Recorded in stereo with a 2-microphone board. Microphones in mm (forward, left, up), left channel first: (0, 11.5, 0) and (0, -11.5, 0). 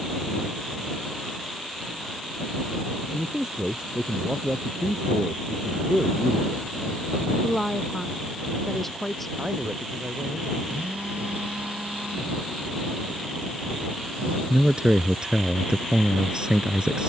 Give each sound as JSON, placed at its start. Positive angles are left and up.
{"t": 3.1, "sound": "a man speaking", "side_deg": -35}
{"t": 7.4, "sound": "a woman speaking", "side_deg": 10}
{"t": 9.4, "sound": "a man speaking", "side_deg": -75}
{"t": 10.7, "sound": "a phone buzzing", "side_deg": -70}
{"t": 14.5, "sound": "a man speaking", "side_deg": -40}